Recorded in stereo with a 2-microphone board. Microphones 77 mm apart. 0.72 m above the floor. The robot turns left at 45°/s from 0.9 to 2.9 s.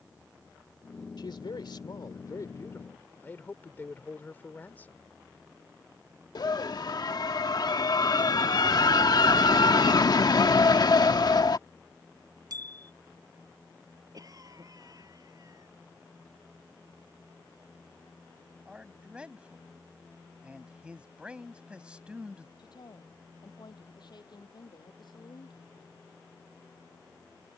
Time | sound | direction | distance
1.2 | a man speaking | 105° left | ?
6.3 | a scream | 60° left (ahead or behind) | ?
12.5 | a bicycle bell | 60° right (ahead or behind) | ?
14.1 | a cough | 50° right (ahead or behind) | ?
18.6 | a man speaking | 15° right (ahead or behind) | ?
22.6 | a woman speaking | 65° left (ahead or behind) | ?